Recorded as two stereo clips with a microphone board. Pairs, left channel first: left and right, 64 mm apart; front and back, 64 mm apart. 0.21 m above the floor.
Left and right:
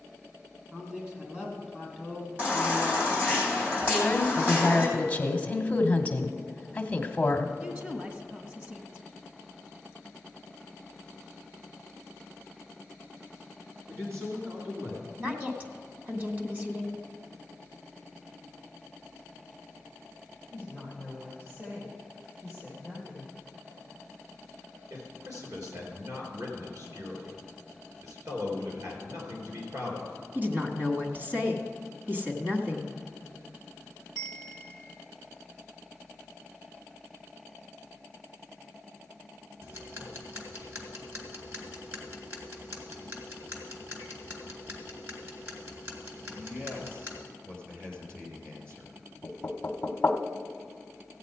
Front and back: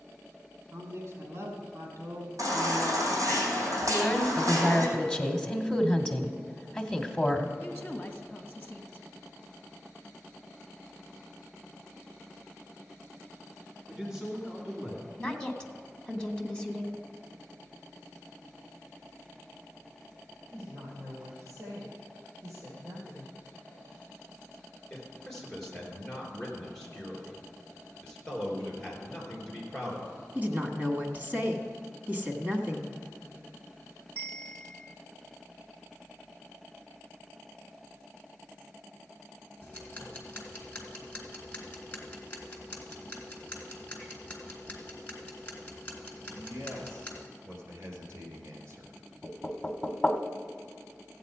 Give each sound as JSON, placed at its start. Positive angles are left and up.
{"t": 0.7, "sound": "a man speaking", "azimuth_deg": -160, "distance_m": 2.5}
{"t": 2.4, "sound": "a baby crying", "azimuth_deg": -150, "distance_m": 3.0}
{"t": 3.9, "sound": "a woman speaking", "azimuth_deg": 55, "distance_m": 1.0}
{"t": 7.6, "sound": "a woman speaking", "azimuth_deg": -45, "distance_m": 1.3}
{"t": 13.9, "sound": "a man speaking", "azimuth_deg": -105, "distance_m": 2.5}
{"t": 15.2, "sound": "a woman speaking", "azimuth_deg": -60, "distance_m": 1.5}
{"t": 20.5, "sound": "a woman speaking", "azimuth_deg": -140, "distance_m": 5.0}
{"t": 24.9, "sound": "a man speaking", "azimuth_deg": -80, "distance_m": 4.0}
{"t": 30.4, "sound": "a woman speaking", "azimuth_deg": -130, "distance_m": 1.5}
{"t": 34.2, "sound": "a bell", "azimuth_deg": -15, "distance_m": 0.9}
{"t": 39.6, "sound": "ticking", "azimuth_deg": -60, "distance_m": 2.0}
{"t": 46.2, "sound": "a man speaking", "azimuth_deg": -135, "distance_m": 3.0}
{"t": 49.2, "sound": "knocking", "azimuth_deg": 60, "distance_m": 0.9}